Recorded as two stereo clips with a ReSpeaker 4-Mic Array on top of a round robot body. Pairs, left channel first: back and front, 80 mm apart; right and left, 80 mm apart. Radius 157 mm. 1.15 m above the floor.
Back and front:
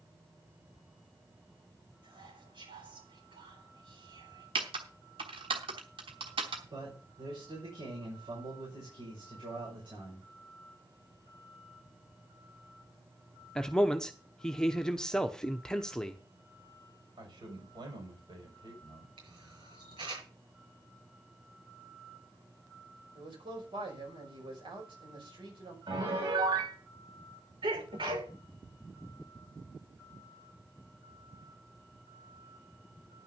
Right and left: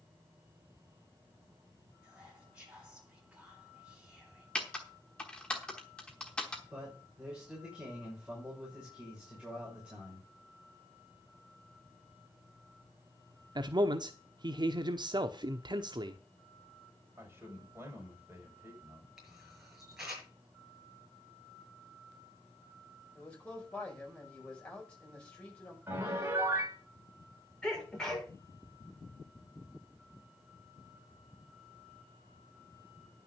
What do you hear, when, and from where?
2.0 s whispering: 10° left, 8.5 m
4.5 s typing on a keyboard: 10° right, 1.0 m
6.7 s a man speaking: 10° left, 6 m
13.6 s a man speaking: 100° left, 1.0 m
17.2 s a man speaking: 25° left, 5.5 m
19.2 s a camera shutter: 5° left, 6.5 m
23.1 s a man speaking: 15° right, 5.5 m
25.9 s a piano: 25° left, 3.5 m
27.6 s a sneeze: 10° right, 5.5 m